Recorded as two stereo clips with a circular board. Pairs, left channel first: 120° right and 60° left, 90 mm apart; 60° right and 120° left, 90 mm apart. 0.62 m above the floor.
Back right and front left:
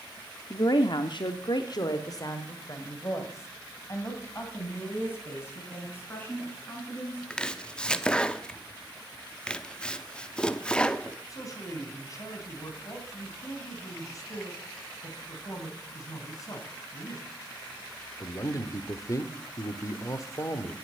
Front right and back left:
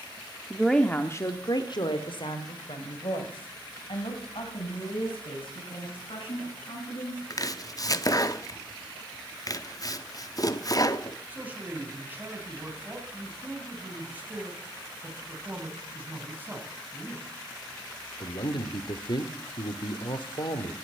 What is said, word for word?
The greyhound showed great joy at the sound of a friendly voice, and looked up into Julia's face with an expression of confidence. Socially and charity work ought to be filled with the spirit that the performance is not itself. Mm. The London people think he will be our farmer.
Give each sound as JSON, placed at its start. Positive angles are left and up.
{"t": 0.5, "sound": "a woman speaking", "azimuth_deg": -160, "distance_m": 1.0}
{"t": 7.3, "sound": "chopping", "azimuth_deg": -45, "distance_m": 0.9}
{"t": 11.3, "sound": "a man speaking", "azimuth_deg": -170, "distance_m": 4.0}
{"t": 18.2, "sound": "a man speaking", "azimuth_deg": -70, "distance_m": 1.5}